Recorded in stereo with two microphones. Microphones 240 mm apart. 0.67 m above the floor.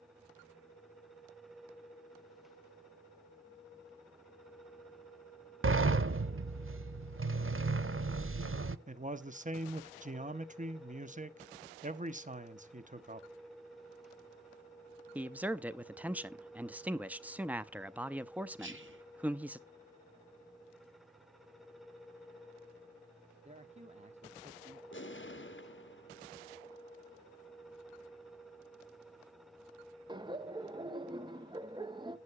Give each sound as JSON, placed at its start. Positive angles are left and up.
{"t": 5.6, "sound": "a sliding door", "side_deg": -60, "distance_m": 0.5}
{"t": 8.9, "sound": "a man speaking", "side_deg": -30, "distance_m": 0.9}
{"t": 15.2, "sound": "a man speaking", "side_deg": -5, "distance_m": 0.5}
{"t": 18.6, "sound": "whispering", "side_deg": -55, "distance_m": 1.6}
{"t": 23.4, "sound": "a man speaking", "side_deg": -30, "distance_m": 1.0}
{"t": 24.9, "sound": "an explosion", "side_deg": 50, "distance_m": 0.8}
{"t": 30.1, "sound": "laughter", "side_deg": -20, "distance_m": 0.6}